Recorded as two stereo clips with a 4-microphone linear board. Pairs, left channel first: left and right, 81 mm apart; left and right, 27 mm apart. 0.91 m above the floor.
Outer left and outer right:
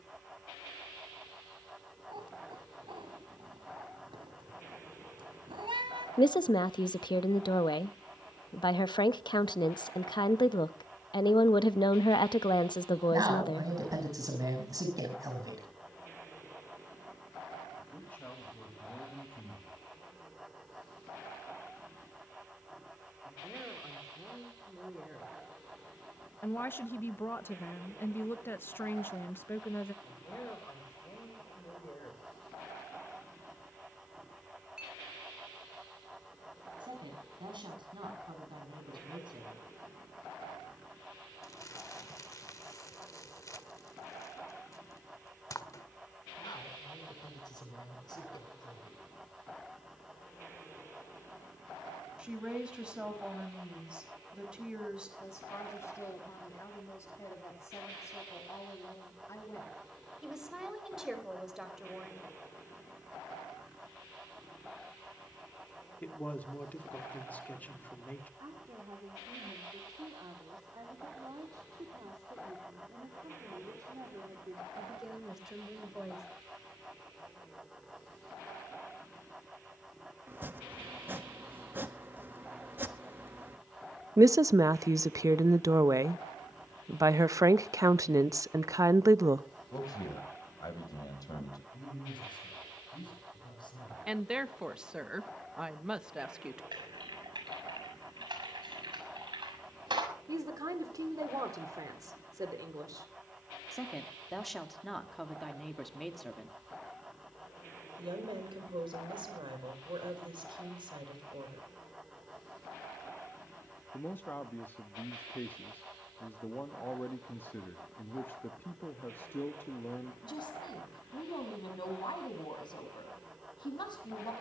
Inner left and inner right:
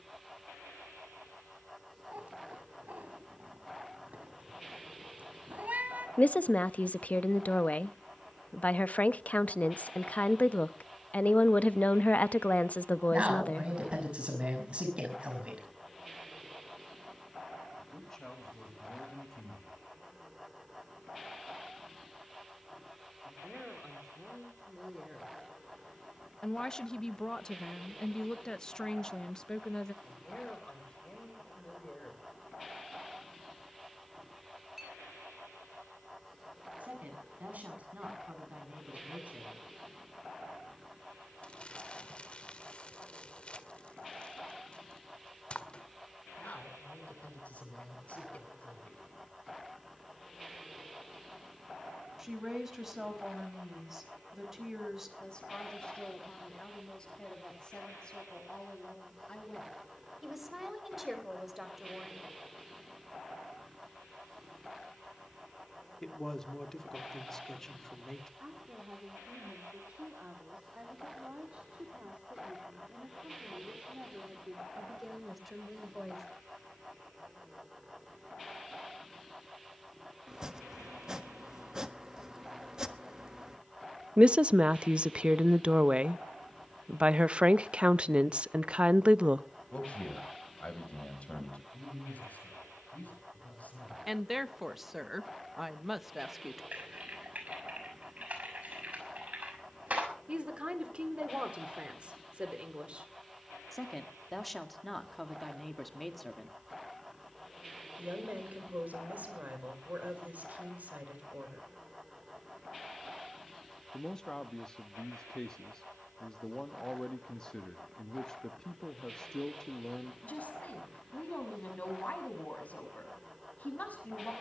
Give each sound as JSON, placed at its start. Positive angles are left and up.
{"t": 2.1, "sound": "a cat meowing", "side_deg": -80, "distance_m": 2.0}
{"t": 6.2, "sound": "a woman speaking", "side_deg": 65, "distance_m": 0.7}
{"t": 13.1, "sound": "a man speaking", "side_deg": -45, "distance_m": 5.5}
{"t": 17.8, "sound": "a man speaking", "side_deg": 15, "distance_m": 4.5}
{"t": 23.2, "sound": "a man speaking", "side_deg": -5, "distance_m": 2.5}
{"t": 26.4, "sound": "a woman speaking", "side_deg": 25, "distance_m": 0.8}
{"t": 30.0, "sound": "a man speaking", "side_deg": 30, "distance_m": 4.5}
{"t": 34.8, "sound": "a clink", "side_deg": -10, "distance_m": 6.5}
{"t": 36.8, "sound": "a woman speaking", "side_deg": -70, "distance_m": 7.5}
{"t": 41.4, "sound": "crumpling", "side_deg": 40, "distance_m": 1.9}
{"t": 46.4, "sound": "a man speaking", "side_deg": 55, "distance_m": 10.0}
{"t": 52.2, "sound": "a woman speaking", "side_deg": -10, "distance_m": 5.0}
{"t": 55.2, "sound": "a woman speaking", "side_deg": 30, "distance_m": 5.0}
{"t": 60.2, "sound": "a woman speaking", "side_deg": -5, "distance_m": 5.0}
{"t": 66.0, "sound": "a man speaking", "side_deg": 20, "distance_m": 2.5}
{"t": 68.4, "sound": "a woman speaking", "side_deg": -50, "distance_m": 3.0}
{"t": 74.8, "sound": "a woman speaking", "side_deg": -5, "distance_m": 4.0}
{"t": 80.3, "sound": "chopping", "side_deg": -25, "distance_m": 1.2}
{"t": 84.2, "sound": "a woman speaking", "side_deg": -45, "distance_m": 0.5}
{"t": 89.7, "sound": "a man speaking", "side_deg": 50, "distance_m": 4.0}
{"t": 91.7, "sound": "a man speaking", "side_deg": 70, "distance_m": 9.5}
{"t": 94.1, "sound": "a woman speaking", "side_deg": -10, "distance_m": 0.8}
{"t": 96.7, "sound": "typing on a keyboard", "side_deg": -65, "distance_m": 6.0}
{"t": 100.3, "sound": "a woman speaking", "side_deg": -45, "distance_m": 3.0}
{"t": 103.7, "sound": "a woman speaking", "side_deg": 0, "distance_m": 1.9}
{"t": 108.0, "sound": "a woman speaking", "side_deg": -80, "distance_m": 4.5}
{"t": 113.9, "sound": "a man speaking", "side_deg": 25, "distance_m": 0.9}
{"t": 120.2, "sound": "a woman speaking", "side_deg": 65, "distance_m": 6.0}